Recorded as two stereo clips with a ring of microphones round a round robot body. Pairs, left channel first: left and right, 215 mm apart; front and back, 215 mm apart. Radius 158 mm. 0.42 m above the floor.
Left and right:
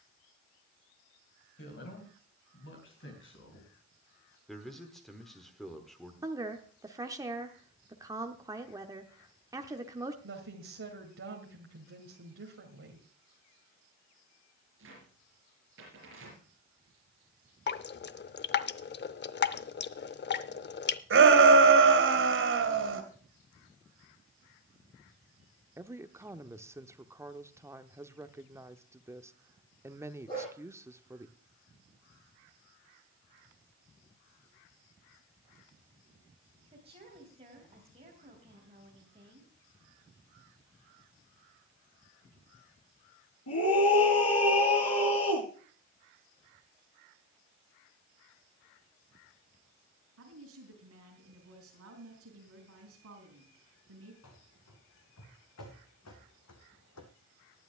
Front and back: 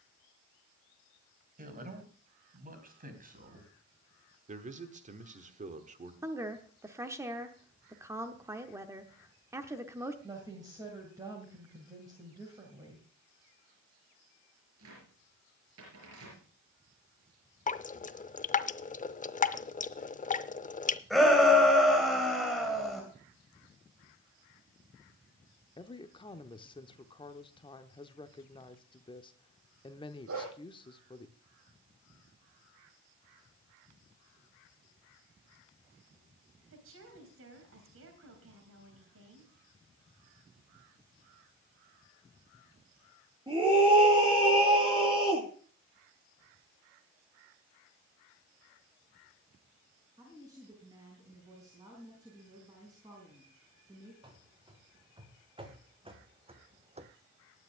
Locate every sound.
1.6 s a man speaking: 135° left, 3 m; by 3.6 s 130° left, 4 m
4.5 s a man speaking: 175° left, 1.3 m
6.2 s a woman speaking: 130° right, 0.8 m
10.2 s a woman speaking: 105° right, 1.9 m
14.8 s a cupboard door: 140° right, 5.5 m
17.7 s dripping: 55° left, 0.7 m
21.1 s a shout: 90° right, 2.5 m
25.8 s a woman speaking: 30° right, 0.8 m
30.3 s a dog barking: 170° left, 6.5 m
36.7 s a woman speaking: 160° right, 3.5 m
43.5 s a scream: 105° left, 8.5 m
50.2 s a woman speaking: 100° right, 4 m
54.2 s running footsteps: 110° left, 4.5 m; by 57.1 s 120° left, 1.3 m